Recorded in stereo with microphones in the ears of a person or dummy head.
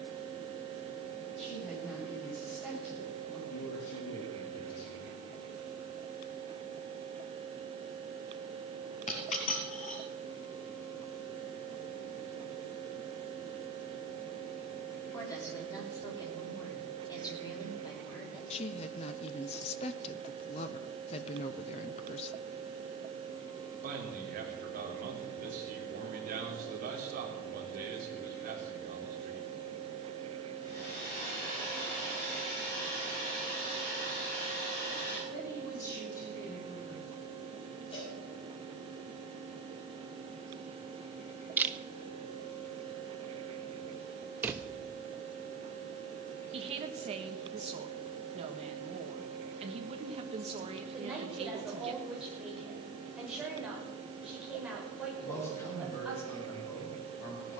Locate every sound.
1.4 s a woman speaking: 5° left (ahead or behind), 5.5 m
3.5 s a man speaking: 70° left (ahead or behind), 3 m
9.1 s a dropped coin: 40° left (ahead or behind), 2.5 m
15.1 s a woman speaking: 20° left (ahead or behind), 3.5 m
18.5 s a woman speaking: 30° left (ahead or behind), 0.6 m
23.8 s a man speaking: 45° right (ahead or behind), 4 m
30.6 s a hair dryer: 45° left (ahead or behind), 8 m
35.3 s a woman speaking: 55° left (ahead or behind), 8.5 m
37.9 s a cowbell: 35° left (ahead or behind), 6 m
41.6 s a camera shutter: 10° right (ahead or behind), 0.8 m
44.4 s a drawer: 10° right (ahead or behind), 0.7 m
46.5 s a woman speaking: 30° right (ahead or behind), 1.6 m
50.9 s a woman speaking: centre (ahead or behind), 6 m
55.2 s a man speaking: 50° left (ahead or behind), 8 m